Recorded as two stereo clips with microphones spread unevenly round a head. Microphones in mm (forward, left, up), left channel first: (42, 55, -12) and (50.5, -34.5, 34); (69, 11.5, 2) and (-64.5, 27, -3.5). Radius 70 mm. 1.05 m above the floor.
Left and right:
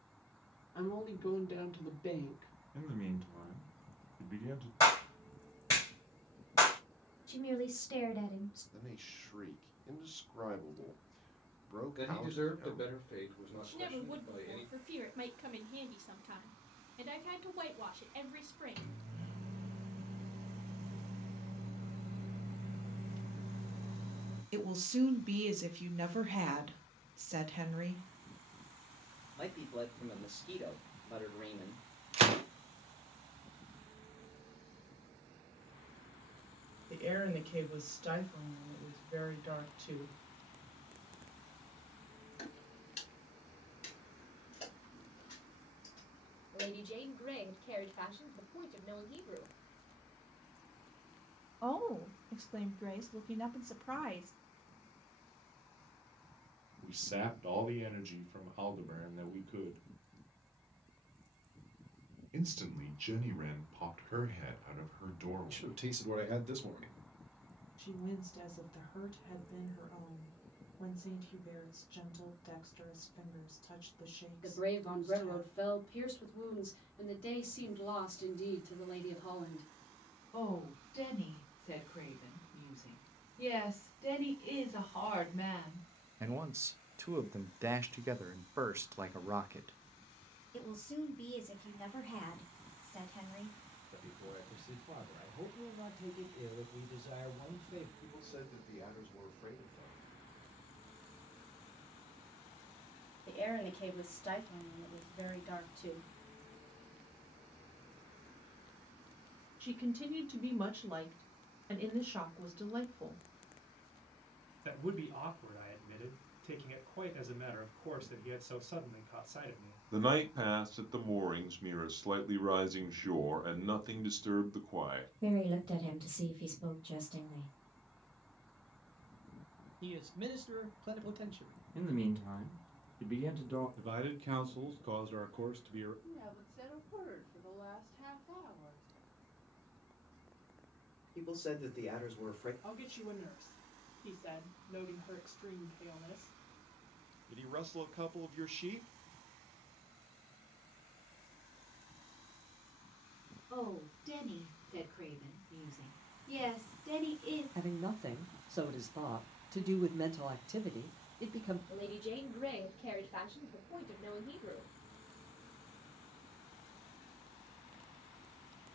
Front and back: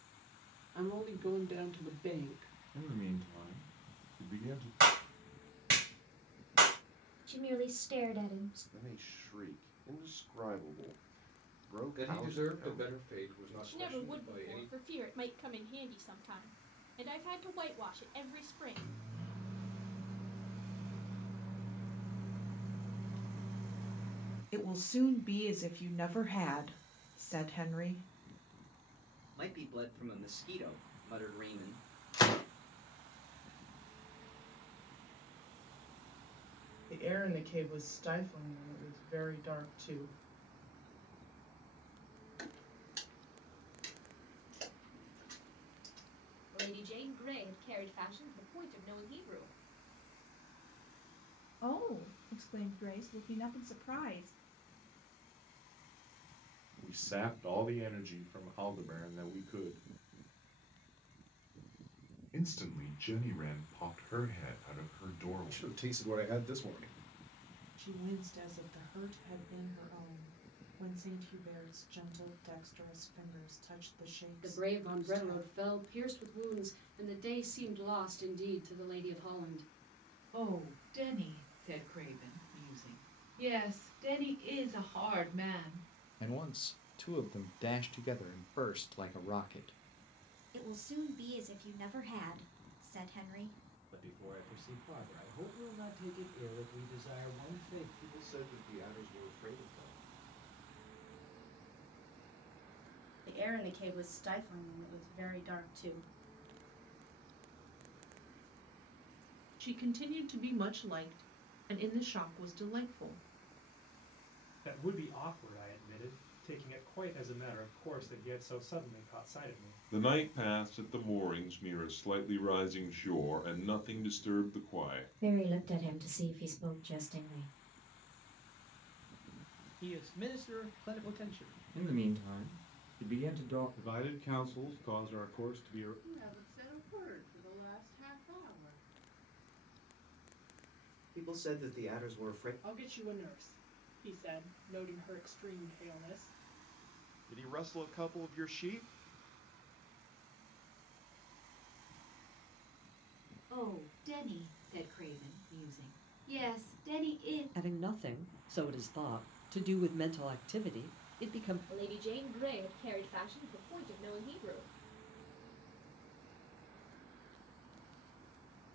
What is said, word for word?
I'm only going down to the bank. In the meantime, she began to... She merely stared at him. Then a shriek, indescribable, broke out. That he deserved a better fate was not questioned by any... She never would before, for fear it might come in handy sometime. And I've had to whitewash it every spring. It will soon be as if you never had, said Henry. Might be blood from a mosquito, muttered Raymond. The air in the cave was stifling, and it was very dark, too. Lady Jane Grey had carried fashion to the point of knowing Hebrew. Oh, exclaimed Grace, looking up in surprise. We sapped all the energy from Aldebaran that we could. Instantly, Jenny Wren popped her head out of her doorway. I should have tasted what I had this morning. She winced as if the hurt had been her own, when Saint Hubert's gentle, dexterous fingers touched the shakes. The brave von Brederode fell, pierced with wounds, and the day seemed lost indeed to the Lady of Holland. Oh, Denny, said Craven, musing. Yes, Denny is a hard man. And once, two of them dashed together and burst like a rocket. It will soon be as if you never had, said Henry. But before I proceed farther, I hope you will not take it ill if we desire one favor. People said that the adders were afraid of them. The air in the cave was stifling, and it was very dark, too. She continued to be much liked, and in the shop was delightful. That would be awkward, I admitted, taking it quite as a matter of course that he had so suddenly caught sight of me. The night passed at the moorings near a slightly rising shore, and nothing disturbed the quiet. Mary looked at him to see if he spoke jestingly. He is Minister Plenipotentiary. In the meantime, he began to talk. Divided counsels caused our course to be... You haven't said a word for the last half hour. People said that the adders were afraid. I'll get you a nurse, he said, noting her extreme paleness. Did he rustle a couple of your sheep? Oh, Denny, said Craven, musing. Yes, Denny is... Having nothing, so it is thought, to do with mental activity, it becomes... Lady Jane Grey had carried fashion to the point of knowing Hebrew.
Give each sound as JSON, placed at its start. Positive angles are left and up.
{"t": 0.8, "sound": "a woman speaking", "azimuth_deg": 130, "distance_m": 1.0}
{"t": 2.7, "sound": "a man speaking", "azimuth_deg": 155, "distance_m": 0.9}
{"t": 4.8, "sound": "a clap", "azimuth_deg": 160, "distance_m": 3.0}
{"t": 7.3, "sound": "a woman speaking", "azimuth_deg": 125, "distance_m": 1.5}
{"t": 8.7, "sound": "a man speaking", "azimuth_deg": 120, "distance_m": 0.8}
{"t": 12.0, "sound": "a man speaking", "azimuth_deg": 140, "distance_m": 1.4}
{"t": 13.6, "sound": "a woman speaking", "azimuth_deg": -125, "distance_m": 0.8}
{"t": 18.8, "sound": "a microwave", "azimuth_deg": -110, "distance_m": 0.8}
{"t": 24.5, "sound": "a woman speaking", "azimuth_deg": -85, "distance_m": 0.9}
{"t": 29.3, "sound": "a man speaking", "azimuth_deg": 175, "distance_m": 2.0}
{"t": 32.1, "sound": "a gunshot", "azimuth_deg": -75, "distance_m": 0.5}
{"t": 36.9, "sound": "a woman speaking", "azimuth_deg": -115, "distance_m": 1.2}
{"t": 42.4, "sound": "footsteps", "azimuth_deg": 80, "distance_m": 1.2}
{"t": 46.5, "sound": "a woman speaking", "azimuth_deg": 135, "distance_m": 1.9}
{"t": 51.6, "sound": "a woman speaking", "azimuth_deg": 15, "distance_m": 0.6}
{"t": 56.8, "sound": "a man speaking", "azimuth_deg": -120, "distance_m": 1.1}
{"t": 62.3, "sound": "a man speaking", "azimuth_deg": -80, "distance_m": 1.3}
{"t": 65.5, "sound": "a man speaking", "azimuth_deg": -125, "distance_m": 1.0}
{"t": 67.8, "sound": "a woman speaking", "azimuth_deg": 145, "distance_m": 2.0}
{"t": 74.4, "sound": "a woman speaking", "azimuth_deg": 160, "distance_m": 2.5}
{"t": 80.3, "sound": "a woman speaking", "azimuth_deg": 150, "distance_m": 1.8}
{"t": 86.2, "sound": "a man speaking", "azimuth_deg": 5, "distance_m": 0.5}
{"t": 90.5, "sound": "a woman speaking", "azimuth_deg": 165, "distance_m": 1.4}
{"t": 93.9, "sound": "a man speaking", "azimuth_deg": -135, "distance_m": 1.2}
{"t": 98.0, "sound": "a man speaking", "azimuth_deg": -170, "distance_m": 2.0}
{"t": 103.3, "sound": "a woman speaking", "azimuth_deg": 170, "distance_m": 1.7}
{"t": 109.6, "sound": "a woman speaking", "azimuth_deg": -170, "distance_m": 1.1}
{"t": 114.7, "sound": "a man speaking", "azimuth_deg": -70, "distance_m": 1.5}
{"t": 119.9, "sound": "a man speaking", "azimuth_deg": -25, "distance_m": 0.8}
{"t": 125.2, "sound": "a woman speaking", "azimuth_deg": -165, "distance_m": 1.9}
{"t": 129.8, "sound": "a man speaking", "azimuth_deg": -85, "distance_m": 0.6}
{"t": 131.8, "sound": "a man speaking", "azimuth_deg": 180, "distance_m": 1.2}
{"t": 133.8, "sound": "a man speaking", "azimuth_deg": -50, "distance_m": 0.6}
{"t": 136.0, "sound": "a woman speaking", "azimuth_deg": 170, "distance_m": 2.5}
{"t": 141.2, "sound": "a man speaking", "azimuth_deg": 175, "distance_m": 2.5}
{"t": 142.6, "sound": "a woman speaking", "azimuth_deg": 150, "distance_m": 2.5}
{"t": 147.3, "sound": "a man speaking", "azimuth_deg": -95, "distance_m": 0.5}
{"t": 153.5, "sound": "a woman speaking", "azimuth_deg": -175, "distance_m": 3.0}
{"t": 157.6, "sound": "a man speaking", "azimuth_deg": -160, "distance_m": 0.6}
{"t": 161.7, "sound": "a woman speaking", "azimuth_deg": 180, "distance_m": 1.6}